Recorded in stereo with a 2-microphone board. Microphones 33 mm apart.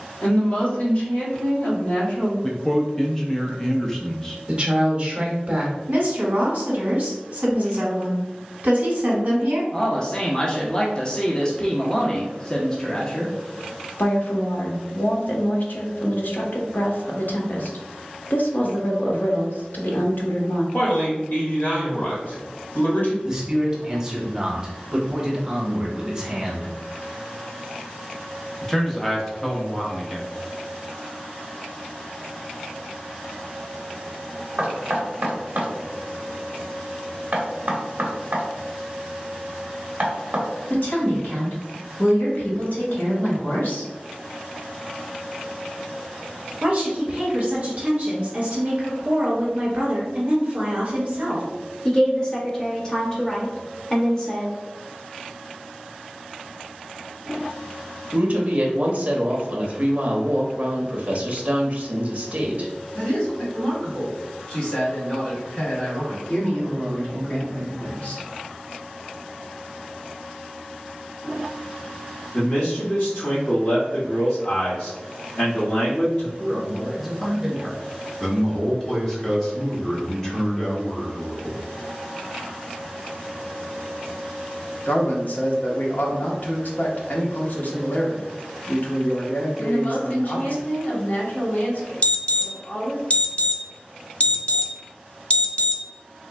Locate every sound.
0.2 s a woman speaking: 35° left (ahead or behind), 1.6 m
2.4 s a man speaking: 15° left (ahead or behind), 0.5 m
4.5 s a woman speaking: 20° right (ahead or behind), 1.1 m
5.9 s a woman speaking: 45° right (ahead or behind), 1.1 m
9.7 s a man speaking: 20° left (ahead or behind), 0.6 m
14.0 s a woman speaking: 65° left (ahead or behind), 0.8 m
20.7 s a man speaking: 60° left (ahead or behind), 1.5 m
23.2 s a man speaking: 20° right (ahead or behind), 1.0 m
28.6 s a man speaking: 5° left (ahead or behind), 0.7 m
34.6 s knocking: 50° right (ahead or behind), 0.9 m
40.7 s a woman speaking: 55° left (ahead or behind), 1.9 m
46.6 s a woman speaking: 45° right (ahead or behind), 1.2 m
51.9 s a woman speaking: 20° left (ahead or behind), 1.1 m
58.1 s a woman speaking: 45° right (ahead or behind), 0.8 m
63.0 s a man speaking: 30° left (ahead or behind), 1.9 m
66.3 s a man speaking: 40° left (ahead or behind), 1.6 m
72.3 s a man speaking: 40° left (ahead or behind), 1.5 m
76.4 s a man speaking: 15° right (ahead or behind), 0.9 m
78.2 s a man speaking: 15° left (ahead or behind), 1.1 m
84.9 s a man speaking: 55° left (ahead or behind), 0.9 m
89.6 s a woman speaking: 50° left (ahead or behind), 1.0 m
92.0 s an alarm: 35° left (ahead or behind), 0.7 m